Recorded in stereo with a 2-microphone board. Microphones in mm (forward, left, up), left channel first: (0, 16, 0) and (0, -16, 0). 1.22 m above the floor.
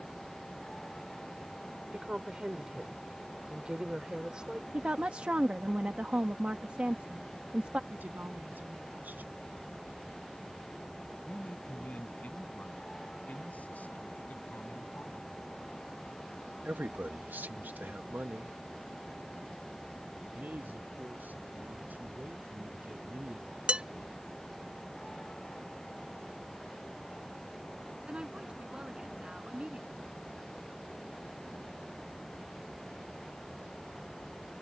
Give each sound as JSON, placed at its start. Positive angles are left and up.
{"t": 1.9, "sound": "a woman speaking", "side_deg": -30}
{"t": 4.7, "sound": "a woman speaking", "side_deg": -45}
{"t": 7.9, "sound": "a woman speaking", "side_deg": -70}
{"t": 11.2, "sound": "a man speaking", "side_deg": 55}
{"t": 16.6, "sound": "a man speaking", "side_deg": -85}
{"t": 20.3, "sound": "a man speaking", "side_deg": -65}
{"t": 23.7, "sound": "dishes clattering", "side_deg": -35}
{"t": 28.1, "sound": "a woman speaking", "side_deg": -30}